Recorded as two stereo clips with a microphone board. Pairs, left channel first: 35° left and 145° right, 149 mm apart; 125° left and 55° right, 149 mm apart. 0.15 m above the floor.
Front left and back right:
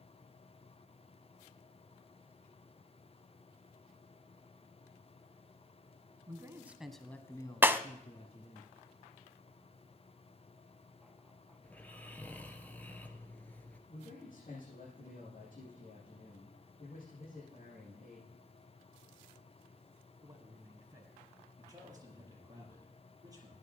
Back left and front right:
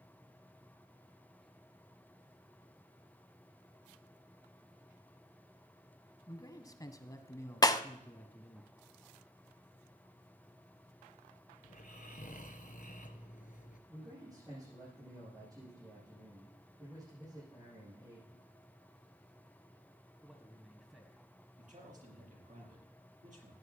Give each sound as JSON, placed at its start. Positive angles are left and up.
{"t": 6.3, "sound": "a man speaking", "azimuth_deg": 170, "distance_m": 1.3}
{"t": 7.6, "sound": "breaking glass", "azimuth_deg": 150, "distance_m": 0.6}
{"t": 11.6, "sound": "snoring", "azimuth_deg": 110, "distance_m": 1.3}
{"t": 13.9, "sound": "a man speaking", "azimuth_deg": 10, "distance_m": 7.5}
{"t": 20.2, "sound": "a man speaking", "azimuth_deg": -135, "distance_m": 1.4}
{"t": 21.6, "sound": "a man speaking", "azimuth_deg": -85, "distance_m": 6.0}